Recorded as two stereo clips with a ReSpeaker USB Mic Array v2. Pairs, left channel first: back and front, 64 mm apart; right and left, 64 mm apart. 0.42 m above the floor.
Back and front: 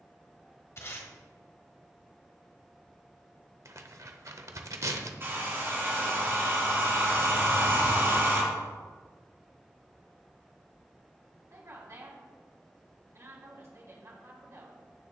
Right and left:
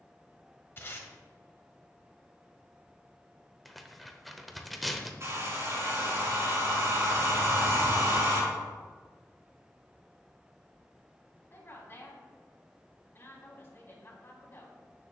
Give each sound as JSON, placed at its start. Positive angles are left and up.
{"t": 0.8, "sound": "tape being pulled", "azimuth_deg": -140, "distance_m": 1.5}
{"t": 3.6, "sound": "tearing paper", "azimuth_deg": 0, "distance_m": 0.8}
{"t": 5.2, "sound": "a hair dryer", "azimuth_deg": 45, "distance_m": 4.0}
{"t": 11.5, "sound": "a woman speaking", "azimuth_deg": -40, "distance_m": 3.0}